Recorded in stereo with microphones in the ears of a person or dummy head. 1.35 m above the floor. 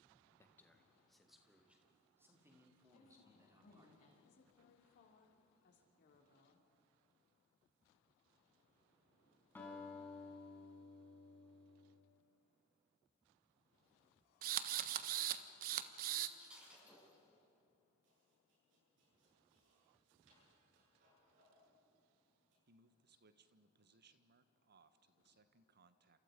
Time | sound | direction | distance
0.4 | a man speaking | 10° left (ahead or behind) | 1.6 m
2.9 | a woman speaking | 40° left (ahead or behind) | 7 m
4.2 | a woman speaking | 50° left (ahead or behind) | 3 m
9.6 | a guitar | 5° left (ahead or behind) | 6 m
14.4 | a drill | 45° right (ahead or behind) | 1.4 m
16.4 | breaking glass | centre (ahead or behind) | 8.5 m
18.0 | chopping | 60° right (ahead or behind) | 9.5 m
22.7 | a man speaking | 55° right (ahead or behind) | 1.3 m